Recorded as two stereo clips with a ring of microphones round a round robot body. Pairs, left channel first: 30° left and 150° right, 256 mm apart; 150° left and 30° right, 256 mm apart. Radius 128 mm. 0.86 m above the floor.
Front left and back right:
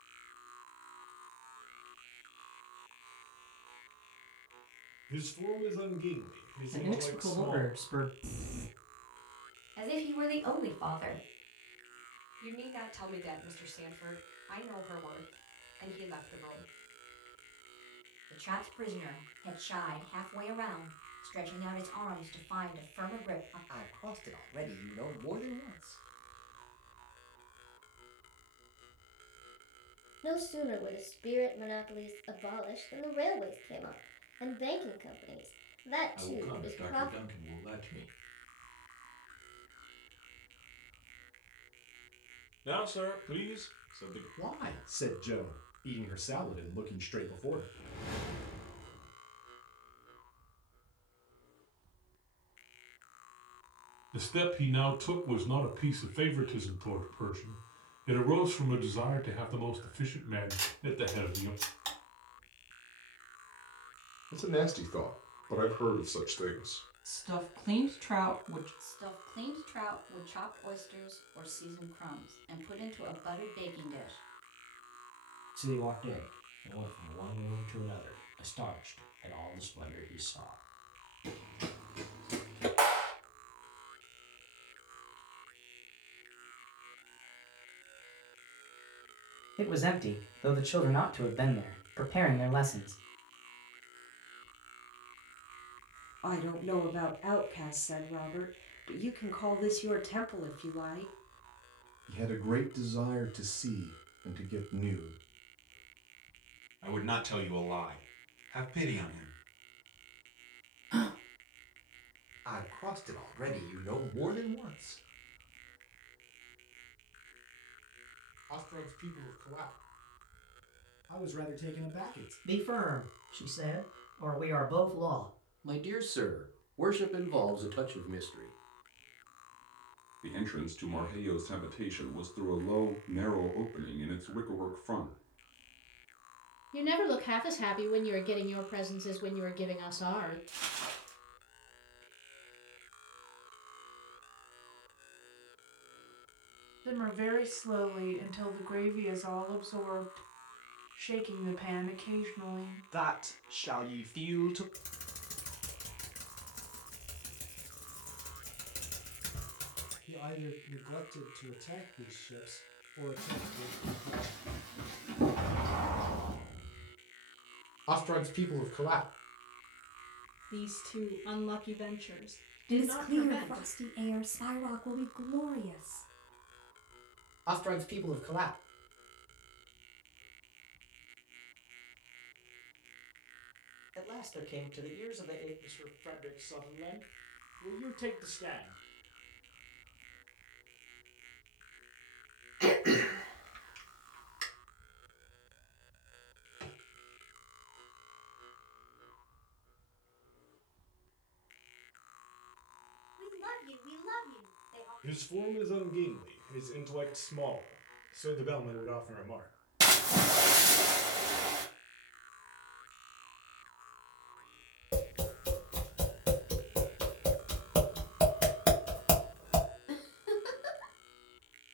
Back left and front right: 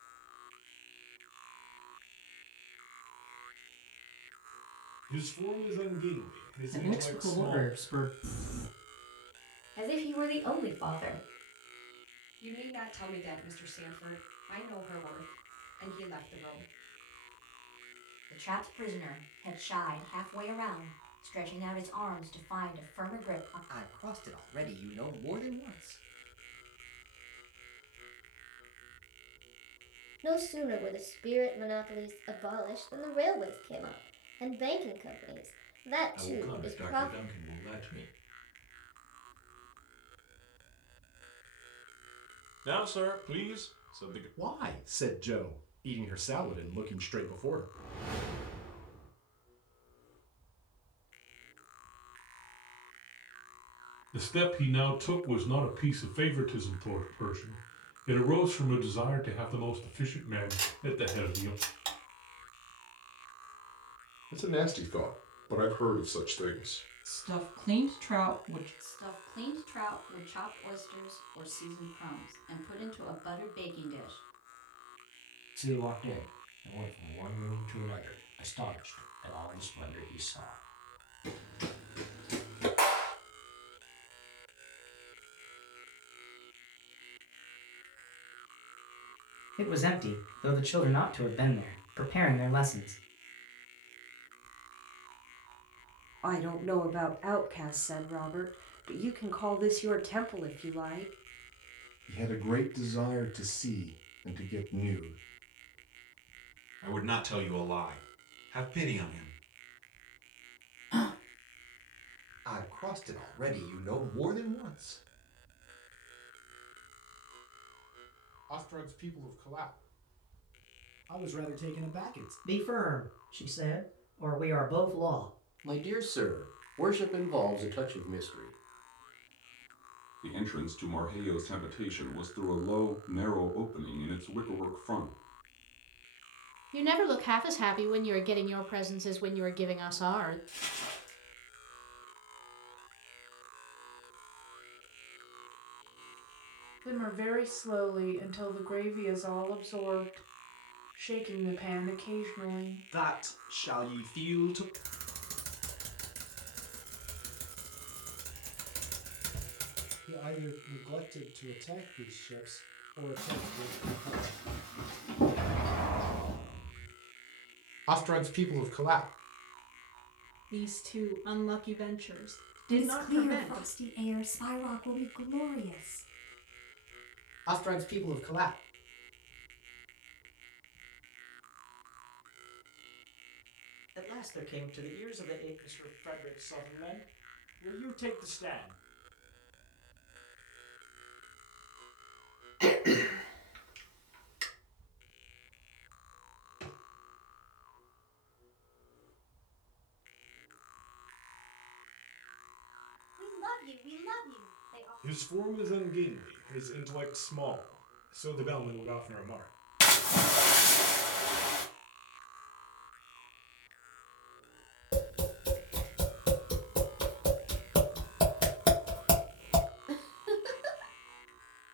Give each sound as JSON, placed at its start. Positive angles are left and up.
{"t": 5.1, "sound": "a man speaking", "azimuth_deg": -135, "distance_m": 1.7}
{"t": 6.7, "sound": "a man speaking", "azimuth_deg": -90, "distance_m": 1.6}
{"t": 8.2, "sound": "crumpling", "azimuth_deg": 155, "distance_m": 1.0}
{"t": 9.8, "sound": "a woman speaking", "azimuth_deg": -145, "distance_m": 1.3}
{"t": 12.4, "sound": "a woman speaking", "azimuth_deg": -150, "distance_m": 1.5}
{"t": 18.3, "sound": "a woman speaking", "azimuth_deg": 165, "distance_m": 1.0}
{"t": 23.7, "sound": "a man speaking", "azimuth_deg": -70, "distance_m": 0.9}
{"t": 30.2, "sound": "a woman speaking", "azimuth_deg": -5, "distance_m": 0.6}
{"t": 36.1, "sound": "a man speaking", "azimuth_deg": 160, "distance_m": 1.4}
{"t": 42.6, "sound": "a man speaking", "azimuth_deg": -35, "distance_m": 0.6}
{"t": 44.4, "sound": "a man speaking", "azimuth_deg": -10, "distance_m": 0.6}
{"t": 47.7, "sound": "a whoosh", "azimuth_deg": 65, "distance_m": 0.7}
{"t": 54.1, "sound": "a man speaking", "azimuth_deg": -140, "distance_m": 1.7}
{"t": 60.5, "sound": "a camera shutter", "azimuth_deg": -100, "distance_m": 1.2}
{"t": 64.3, "sound": "a man speaking", "azimuth_deg": 100, "distance_m": 0.8}
{"t": 67.0, "sound": "a woman speaking", "azimuth_deg": -80, "distance_m": 1.6}
{"t": 68.8, "sound": "a woman speaking", "azimuth_deg": 175, "distance_m": 1.0}
{"t": 75.6, "sound": "a man speaking", "azimuth_deg": 140, "distance_m": 1.3}
{"t": 81.2, "sound": "running footsteps", "azimuth_deg": 180, "distance_m": 1.3}
{"t": 82.8, "sound": "a clap", "azimuth_deg": -155, "distance_m": 1.1}
{"t": 89.6, "sound": "a man speaking", "azimuth_deg": 105, "distance_m": 0.8}
{"t": 96.2, "sound": "a woman speaking", "azimuth_deg": 45, "distance_m": 0.6}
{"t": 102.1, "sound": "a man speaking", "azimuth_deg": 180, "distance_m": 0.6}
{"t": 106.8, "sound": "a man speaking", "azimuth_deg": -80, "distance_m": 1.4}
{"t": 110.9, "sound": "a gasp", "azimuth_deg": 160, "distance_m": 0.9}
{"t": 112.5, "sound": "a man speaking", "azimuth_deg": -80, "distance_m": 0.9}
{"t": 118.5, "sound": "a man speaking", "azimuth_deg": -100, "distance_m": 1.5}
{"t": 121.1, "sound": "a man speaking", "azimuth_deg": 15, "distance_m": 1.0}
{"t": 122.5, "sound": "a man speaking", "azimuth_deg": -145, "distance_m": 1.8}
{"t": 125.6, "sound": "a man speaking", "azimuth_deg": -105, "distance_m": 0.9}
{"t": 130.2, "sound": "a man speaking", "azimuth_deg": 150, "distance_m": 0.8}
{"t": 136.7, "sound": "a woman speaking", "azimuth_deg": -25, "distance_m": 0.5}
{"t": 140.5, "sound": "crumpling", "azimuth_deg": -155, "distance_m": 0.5}
{"t": 146.8, "sound": "a woman speaking", "azimuth_deg": -115, "distance_m": 1.2}
{"t": 152.9, "sound": "a woman speaking", "azimuth_deg": 125, "distance_m": 0.6}
{"t": 154.7, "sound": "typing on a keyboard", "azimuth_deg": -10, "distance_m": 0.6}
{"t": 160.1, "sound": "a man speaking", "azimuth_deg": 35, "distance_m": 0.9}
{"t": 163.2, "sound": "running footsteps", "azimuth_deg": 45, "distance_m": 1.0}
{"t": 165.4, "sound": "an explosion", "azimuth_deg": -155, "distance_m": 1.5}
{"t": 167.9, "sound": "a man speaking", "azimuth_deg": -40, "distance_m": 0.6}
{"t": 170.5, "sound": "a woman speaking", "azimuth_deg": -20, "distance_m": 0.6}
{"t": 172.7, "sound": "a woman speaking", "azimuth_deg": 145, "distance_m": 0.7}
{"t": 177.5, "sound": "a man speaking", "azimuth_deg": 130, "distance_m": 1.0}
{"t": 183.9, "sound": "a man speaking", "azimuth_deg": 135, "distance_m": 1.2}
{"t": 185.6, "sound": "a man speaking", "azimuth_deg": 140, "distance_m": 0.9}
{"t": 192.6, "sound": "throat clearing", "azimuth_deg": -95, "distance_m": 1.6}
{"t": 196.6, "sound": "a drawer", "azimuth_deg": -145, "distance_m": 1.2}
{"t": 203.2, "sound": "a woman speaking", "azimuth_deg": 15, "distance_m": 0.9}
{"t": 205.0, "sound": "a man speaking", "azimuth_deg": -65, "distance_m": 0.8}
{"t": 209.8, "sound": "a splash", "azimuth_deg": 135, "distance_m": 0.6}
{"t": 214.9, "sound": "tapping", "azimuth_deg": 110, "distance_m": 1.0}
{"t": 219.9, "sound": "a giggle", "azimuth_deg": 50, "distance_m": 0.8}